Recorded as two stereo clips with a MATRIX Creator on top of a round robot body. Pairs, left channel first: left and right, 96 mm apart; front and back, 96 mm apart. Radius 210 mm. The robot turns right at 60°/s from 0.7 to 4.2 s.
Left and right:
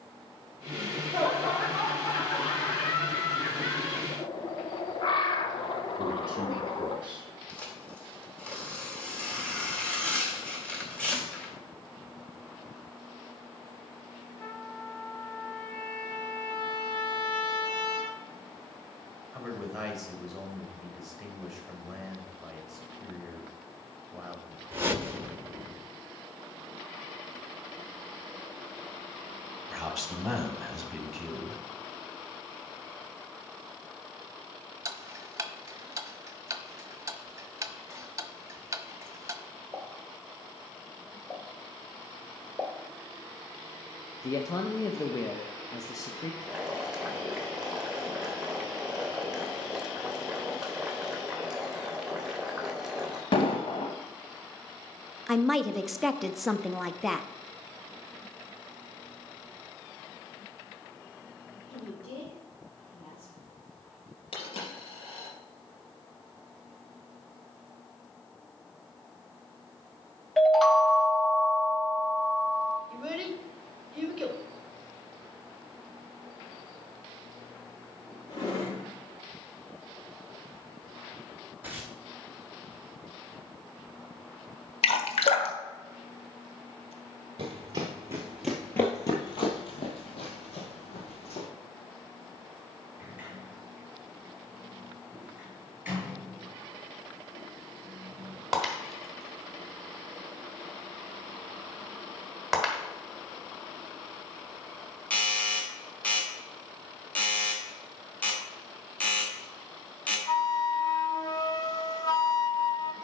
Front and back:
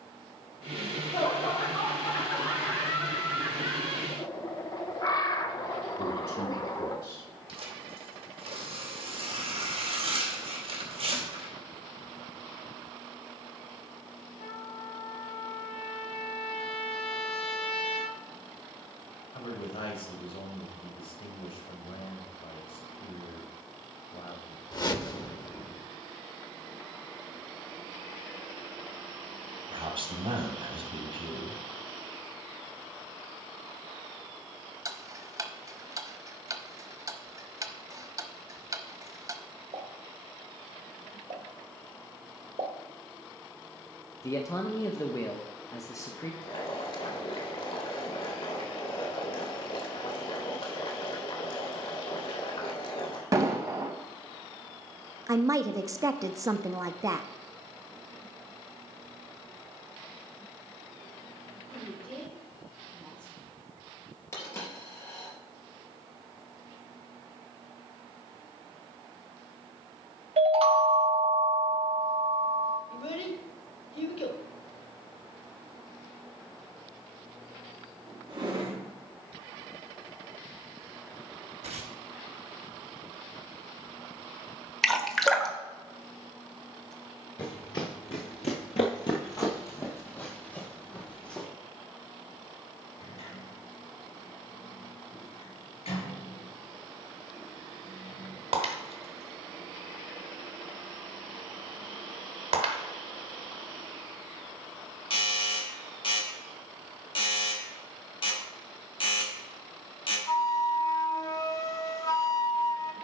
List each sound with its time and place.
0.7 s laughter: 55° right, 3 m; by 4.0 s 140° left, 3 m
4.1 s a bird: 45° left, 0.9 m; by 7.0 s 50° left, 0.9 m
6.0 s a man speaking: 20° right, 1.7 m
7.5 s tearing paper: 165° left, 3.5 m
14.4 s a trumpet: 20° left, 0.5 m
19.3 s a man speaking: 5° right, 4 m
24.7 s a whoosh: 30° right, 1.3 m
29.7 s a man speaking: straight behind, 2.5 m
34.9 s ticking: 140° right, 1.2 m
39.7 s a pop: straight behind, 1.1 m
44.2 s a man speaking: 50° left, 1.1 m
46.4 s boiling: 10° right, 2.5 m
53.3 s an explosion: 125° left, 0.6 m
55.3 s a woman speaking: straight behind, 0.8 m
61.7 s a woman speaking: 80° left, 2.5 m
64.3 s a dropped coin: 65° left, 3.5 m
70.4 s a chime: straight behind, 0.6 m
72.9 s a child speaking: 10° right, 2.5 m
78.3 s a drawer: 135° left, 3.5 m
81.6 s tearing paper: 165° right, 0.5 m
84.8 s dripping: 85° left, 1.3 m
87.4 s running footsteps: 55° right, 0.8 m; by 91.5 s 80° left, 1.6 m
93.0 s a sliding door: 15° right, 4.5 m
98.5 s breaking glass: straight behind, 1.6 m
105.1 s a doorbell: 15° left, 2.5 m
110.3 s a flute: 50° left, 1.0 m